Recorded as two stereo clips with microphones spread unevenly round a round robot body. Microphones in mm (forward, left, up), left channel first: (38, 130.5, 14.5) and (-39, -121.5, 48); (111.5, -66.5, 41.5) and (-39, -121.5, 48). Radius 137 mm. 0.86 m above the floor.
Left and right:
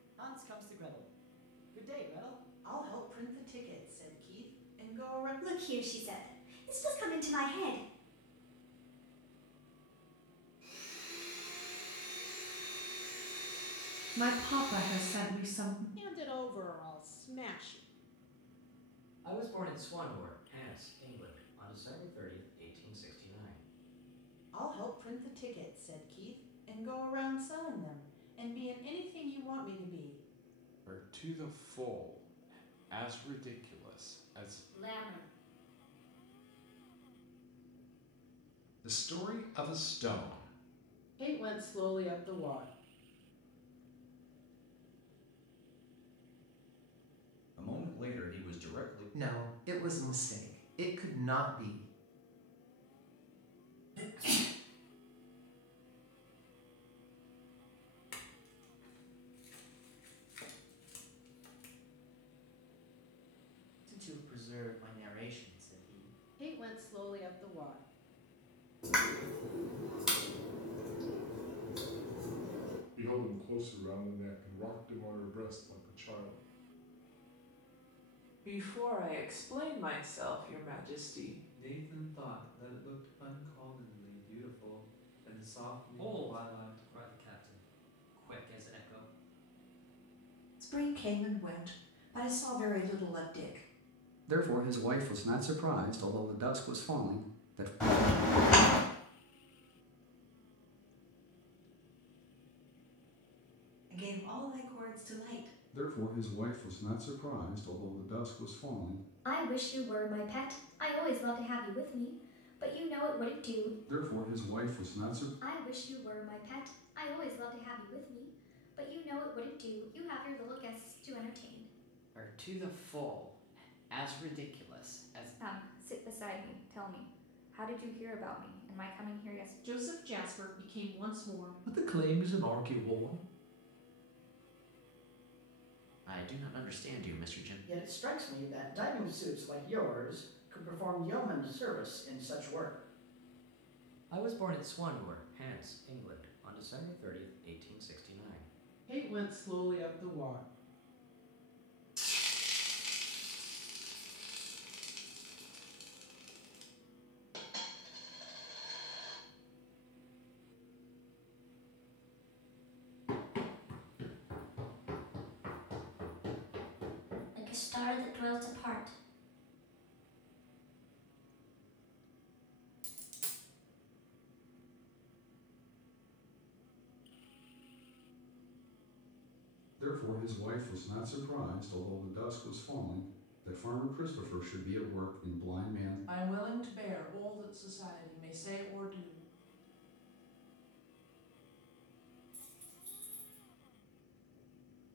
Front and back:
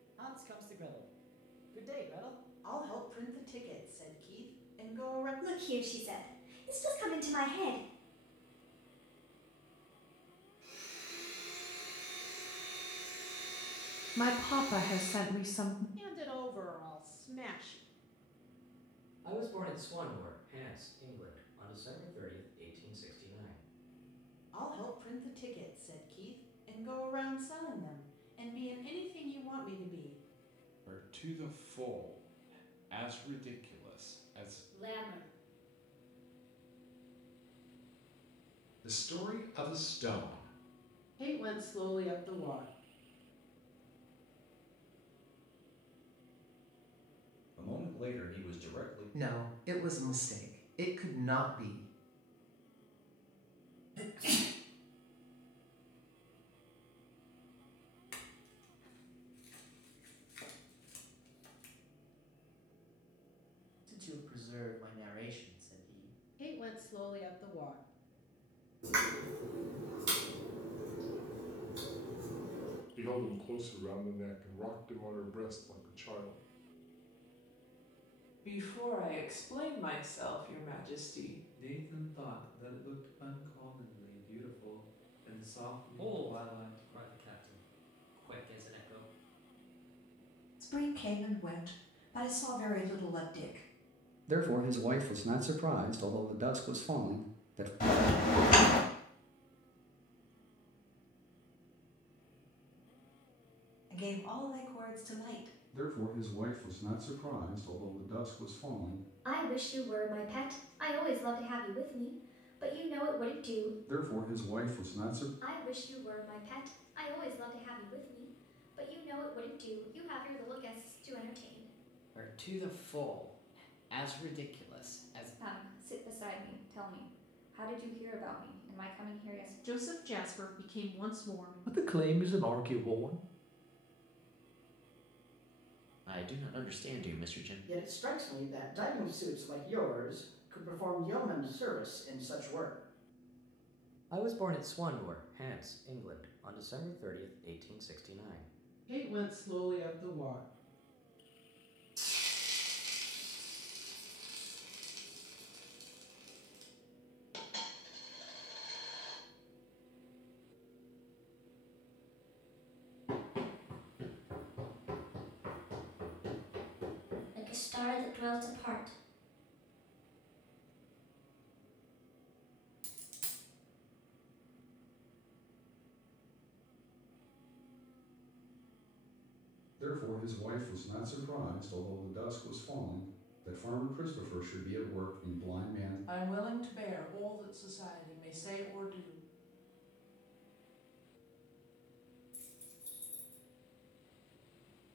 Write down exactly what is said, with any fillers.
Hans comes to Gretel. Good day, Gretel. I'll help print the ticket, said Keith, and go around. Look here, she said. It's just come into my head. My papa has sent me some... Hand it over or I'll smash you. I was born in Swanmore, Hants, England, on December thirtieth, eighteen sixty-nine. I'll help print the ticket, said Keith, and go around selling them, and be in anything you want me to be. Or to the full, as ridiculous as... Glamour. The Story of a Stone. Kate went slowly up the walk. A moment later, he was directly... No, it was a mistake. It could not be. To preserve my narration, said he. Kate went slowly up the walk. He held him closer around the neck and rocked him on her breast like a child. Before I explain myself, Your Majesty. Nathan thought that it looked uncommonly beautiful in the soft twilight, cried the captain, quick as an echo. Spring came and went, but I saw very little of Dick. Therefore his wife was not surprised, although the dusk was falling, that... I gave all thy cords to light. Therefore his wife was not surprised, although the dusk was falling. I wish you were my pet. I always love to have you with me, but you know it wouldn't do. Therefore his wife was not surprised. I wish you were my pet. I always love to have you with me, but you know it wouldn't do. You have your little guests to entertain. Or to the full, as ridiculous as... Come, sit beside me. Tell me, how did you hear about me and my coming here yesterday? Joseph Jasper became once more... But the claim is an arguable one. I do not understand you, Mister Jim. Yet it strikes me that diving suits like yours could perform yeoman service in such work. I was born at Swanmore, Hants, England, on December thirtieth, eighteen sixty-nine. Kate went slowly up the walk. A star that dwells apart. Therefore his wife was not surprised, although the dusk was falling, that Farmer Christopher should be at work in Blind Man. I am willing to bear all that society may say or do.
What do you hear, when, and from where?
0.2 s a man speaking: 160° right, 0.8 m; by 2.4 s 75° right, 1.1 m
2.6 s a woman speaking: 45° right, 1.6 m
5.4 s a woman speaking: 140° right, 1.6 m
10.6 s a blender: 175° right, 0.9 m
14.2 s a woman speaking: 45° right, 0.6 m
16.0 s a woman speaking: 100° left, 0.5 m
19.2 s a man speaking: 125° right, 1.7 m
24.5 s a woman speaking: 35° left, 0.9 m
30.9 s a man speaking: 175° left, 0.5 m
34.7 s a woman speaking: 130° right, 1.7 m
38.8 s a man speaking: 35° left, 1.0 m
41.2 s a woman speaking: 40° left, 0.9 m
47.6 s a man speaking: 50° left, 0.9 m
49.1 s a woman speaking: 145° right, 0.9 m
54.0 s a sneeze: 130° right, 2.5 m
58.1 s a clink: 25° left, 0.8 m
63.9 s a man speaking: 155° right, 1.0 m
66.4 s a woman speaking: 15° right, 0.9 m
68.8 s a pop: 165° left, 0.7 m
73.0 s a man speaking: 70° right, 1.4 m
78.5 s a woman speaking: 25° right, 1.7 m
81.5 s a man speaking: 5° left, 1.5 m
86.0 s a man speaking: 105° right, 1.0 m
90.6 s a woman speaking: 10° right, 1.5 m
94.3 s a man speaking: 120° right, 0.7 m
97.8 s a bell: 15° right, 1.9 m
103.9 s a woman speaking: 45° right, 1.8 m
105.7 s a man speaking: 110° left, 0.9 m
109.2 s a woman speaking: 125° left, 0.9 m
113.9 s a man speaking: 85° right, 1.2 m
115.4 s a woman speaking: 35° left, 1.1 m
122.2 s a man speaking: 15° right, 0.9 m
125.4 s a woman speaking: 165° left, 0.7 m
129.6 s a woman speaking: 35° right, 0.7 m
131.7 s a man speaking: 80° right, 0.8 m
136.1 s a man speaking: 105° right, 0.8 m
137.7 s a man speaking: 170° right, 1.5 m
144.1 s a man speaking: 90° right, 0.6 m
148.9 s a woman speaking: 175° left, 2 m
152.0 s frying: 155° left, 0.6 m
157.3 s a dropped coin: 30° right, 1.4 m
163.1 s running footsteps: 75° left, 1.0 m; by 167.2 s 170° right, 2 m
167.3 s a woman speaking: 130° right, 2.5 m
172.8 s a dropped coin: 155° right, 0.5 m
179.8 s a man speaking: 135° right, 1.9 m
186.1 s a woman speaking: 35° right, 2 m
192.3 s keys jangling: 55° right, 1.2 m